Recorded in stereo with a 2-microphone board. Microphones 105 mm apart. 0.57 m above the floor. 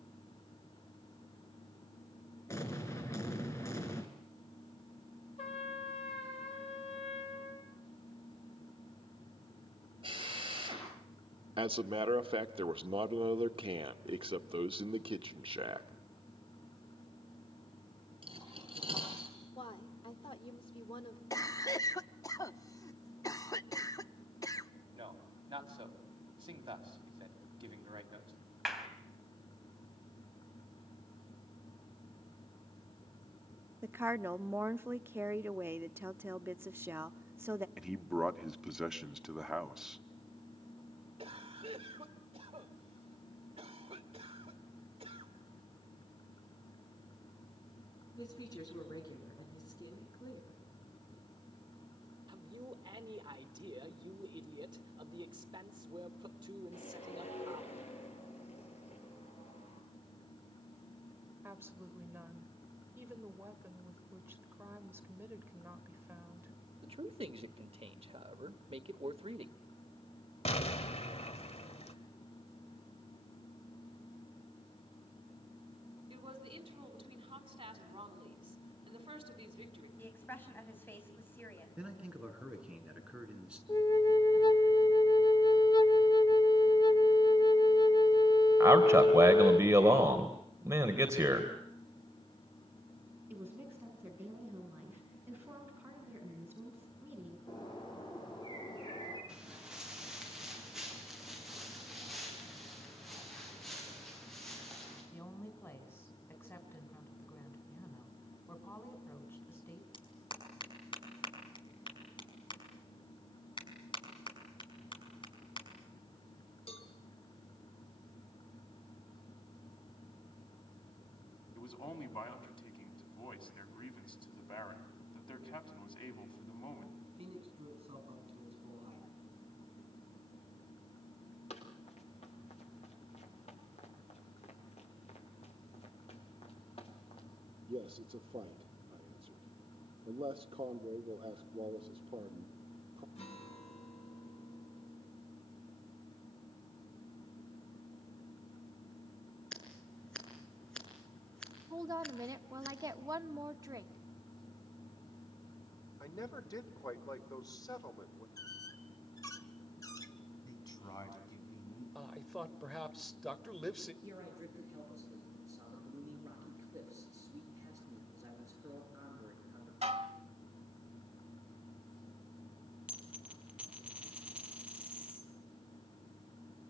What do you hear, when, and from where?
2.5 s an explosion: 25° left (ahead or behind), 3.5 m
5.4 s a trumpet: 70° left (ahead or behind), 4 m
10.0 s a drill: 50° right (ahead or behind), 9.5 m
11.6 s a man speaking: 50° right (ahead or behind), 1.2 m
18.2 s cutlery clinking: 55° right (ahead or behind), 7.5 m
19.6 s a woman speaking: 55° left (ahead or behind), 1.8 m
21.3 s a cough: 30° left (ahead or behind), 0.7 m
24.9 s a man speaking: 50° right (ahead or behind), 3.5 m
28.6 s a clap: centre (ahead or behind), 3.5 m
33.8 s a woman speaking: 20° right (ahead or behind), 0.6 m
37.8 s a man speaking: 5° right (ahead or behind), 1.1 m
41.2 s a cough: 60° right (ahead or behind), 2 m
48.2 s a woman speaking: 35° left (ahead or behind), 7 m
52.3 s a man speaking: 45° right (ahead or behind), 2 m
56.7 s a whoosh: 80° left, 6 m
61.4 s a woman speaking: 20° right (ahead or behind), 2.5 m
66.8 s a man speaking: 60° right (ahead or behind), 1.6 m
70.5 s an explosion: 70° left (ahead or behind), 2 m
76.1 s a woman speaking: 50° right (ahead or behind), 4.5 m
80.0 s a woman speaking: 20° left (ahead or behind), 4 m
81.8 s a man speaking: 10° right (ahead or behind), 6 m
83.7 s a flute: 35° left (ahead or behind), 0.7 m
88.6 s a man speaking: 25° right (ahead or behind), 3 m
93.3 s a woman speaking: 20° right (ahead or behind), 6.5 m
97.5 s a bird: 40° left (ahead or behind), 9.5 m
99.3 s footsteps: 10° right (ahead or behind), 9 m; by 105.0 s 5° left (ahead or behind), 14 m
105.1 s a woman speaking: 25° left (ahead or behind), 3 m
109.9 s a clap: 50° left (ahead or behind), 5.5 m
116.7 s a cowbell: 60° left (ahead or behind), 4 m
121.5 s a man speaking: 50° left (ahead or behind), 4.5 m
127.0 s a man speaking: 60° right (ahead or behind), 5.5 m
131.5 s running footsteps: 80° left, 7.5 m; by 137.3 s 55° left (ahead or behind), 5 m
137.7 s a man speaking: 55° right (ahead or behind), 1.2 m
143.2 s a guitar: 70° left (ahead or behind), 7 m
149.5 s scissors: 10° left (ahead or behind), 6.5 m
151.7 s a woman speaking: 30° right (ahead or behind), 1.3 m
156.0 s a man speaking: 35° left (ahead or behind), 2.5 m
158.4 s a squeak: 35° left (ahead or behind), 1.2 m
160.4 s a man speaking: 35° left (ahead or behind), 4.5 m
161.9 s a man speaking: centre (ahead or behind), 2 m
164.0 s a man speaking: 30° right (ahead or behind), 8.5 m
169.8 s dishes clattering: 75° right (ahead or behind), 1.7 m
172.9 s a dropped coin: 10° right (ahead or behind), 3 m